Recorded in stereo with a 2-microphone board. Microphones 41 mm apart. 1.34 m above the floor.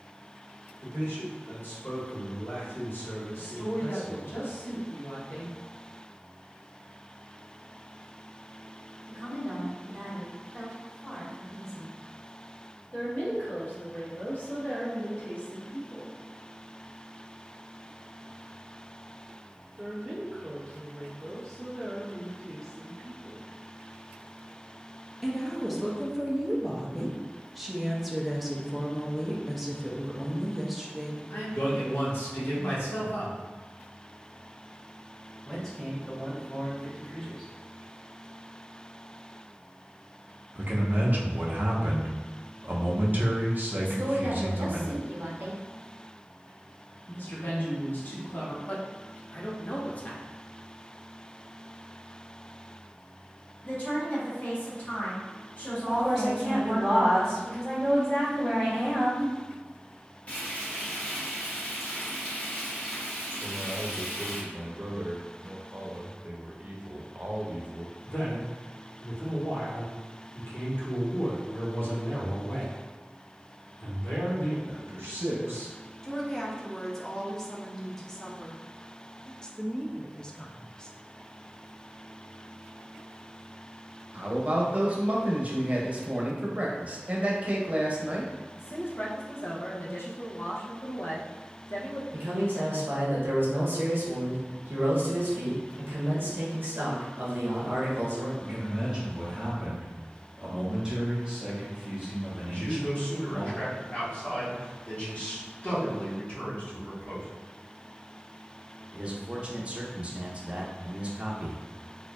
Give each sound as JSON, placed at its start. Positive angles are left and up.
{"t": 0.8, "sound": "a man speaking", "side_deg": 70, "distance_m": 1.8}
{"t": 3.4, "sound": "a woman speaking", "side_deg": 70, "distance_m": 1.1}
{"t": 9.1, "sound": "a woman speaking", "side_deg": -15, "distance_m": 1.8}
{"t": 12.9, "sound": "a woman speaking", "side_deg": 40, "distance_m": 1.5}
{"t": 19.8, "sound": "a woman speaking", "side_deg": 0, "distance_m": 1.5}
{"t": 25.2, "sound": "a woman speaking", "side_deg": 0, "distance_m": 0.7}
{"t": 31.3, "sound": "a man speaking", "side_deg": 90, "distance_m": 1.4}
{"t": 35.5, "sound": "a man speaking", "side_deg": 15, "distance_m": 1.9}
{"t": 40.5, "sound": "a man speaking", "side_deg": -50, "distance_m": 0.7}
{"t": 43.8, "sound": "a woman speaking", "side_deg": -55, "distance_m": 0.7}
{"t": 47.1, "sound": "a woman speaking", "side_deg": 55, "distance_m": 1.0}
{"t": 48.7, "sound": "a man speaking", "side_deg": 35, "distance_m": 0.7}
{"t": 53.6, "sound": "a woman speaking", "side_deg": 40, "distance_m": 1.4}
{"t": 55.9, "sound": "a woman speaking", "side_deg": 0, "distance_m": 1.6}
{"t": 60.3, "sound": "frying", "side_deg": 35, "distance_m": 1.3}
{"t": 63.4, "sound": "a man speaking", "side_deg": -45, "distance_m": 0.6}
{"t": 68.0, "sound": "a man speaking", "side_deg": 60, "distance_m": 1.3}
{"t": 74.7, "sound": "a man speaking", "side_deg": -75, "distance_m": 1.0}
{"t": 76.0, "sound": "a woman speaking", "side_deg": 10, "distance_m": 0.8}
{"t": 79.2, "sound": "a woman speaking", "side_deg": 20, "distance_m": 0.5}
{"t": 84.1, "sound": "a man speaking", "side_deg": -35, "distance_m": 0.7}
{"t": 88.6, "sound": "a woman speaking", "side_deg": 75, "distance_m": 0.9}
{"t": 92.1, "sound": "a man speaking", "side_deg": -55, "distance_m": 1.1}
{"t": 98.4, "sound": "a man speaking", "side_deg": -25, "distance_m": 0.9}
{"t": 102.5, "sound": "a man speaking", "side_deg": 35, "distance_m": 1.3}
{"t": 108.9, "sound": "a man speaking", "side_deg": -30, "distance_m": 0.5}